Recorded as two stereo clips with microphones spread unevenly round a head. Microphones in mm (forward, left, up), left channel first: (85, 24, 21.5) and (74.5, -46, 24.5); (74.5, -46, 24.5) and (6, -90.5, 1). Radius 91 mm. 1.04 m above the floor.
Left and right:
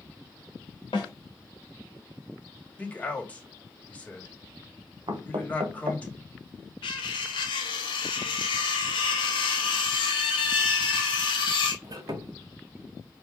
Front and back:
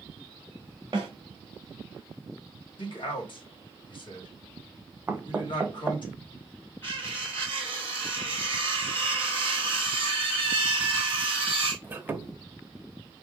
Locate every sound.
0.9 s a snare drum: 140° left, 1.0 m
2.8 s a man speaking: 10° left, 2 m
5.1 s knocking: 90° right, 0.8 m
6.8 s cutlery clinking: 110° left, 0.6 m
11.8 s a squeak: 75° right, 0.9 m